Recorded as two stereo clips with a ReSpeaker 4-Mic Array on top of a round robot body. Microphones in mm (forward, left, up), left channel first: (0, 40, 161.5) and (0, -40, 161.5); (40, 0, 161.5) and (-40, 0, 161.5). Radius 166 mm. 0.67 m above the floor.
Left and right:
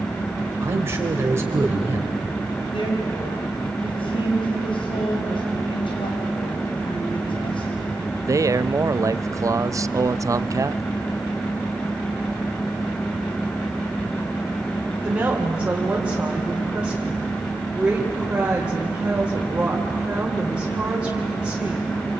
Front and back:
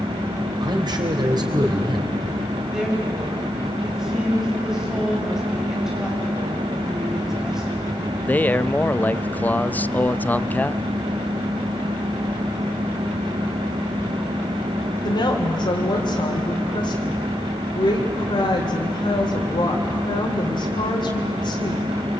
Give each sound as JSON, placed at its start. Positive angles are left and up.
{"t": 0.6, "sound": "a man speaking", "azimuth_deg": -150, "distance_m": 4.0}
{"t": 2.7, "sound": "a woman speaking", "azimuth_deg": 95, "distance_m": 6.0}
{"t": 8.2, "sound": "a man speaking", "azimuth_deg": -60, "distance_m": 0.8}
{"t": 15.0, "sound": "a woman speaking", "azimuth_deg": -15, "distance_m": 3.5}